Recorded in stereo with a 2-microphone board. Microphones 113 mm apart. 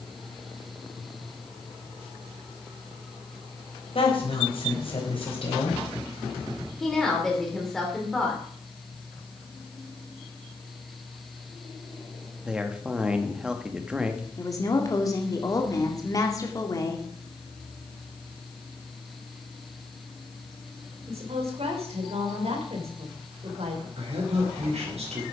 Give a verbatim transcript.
That's nonsense, said Missus Dale. He now busied himself in thought. They are fine and healthy to drink. There was no opposing the old man's masterful way. I suppose Christ had gone on that principle, replied. I have no patience to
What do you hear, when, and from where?
4.0 s a woman speaking: 55° left (ahead or behind), 4 m
6.8 s a woman speaking: centre (ahead or behind), 3.5 m
12.4 s a man speaking: 10° right (ahead or behind), 1.6 m
14.4 s a woman speaking: 30° left (ahead or behind), 2.5 m
21.1 s a woman speaking: 65° right (ahead or behind), 3.5 m
24.0 s a man speaking: 65° right (ahead or behind), 3 m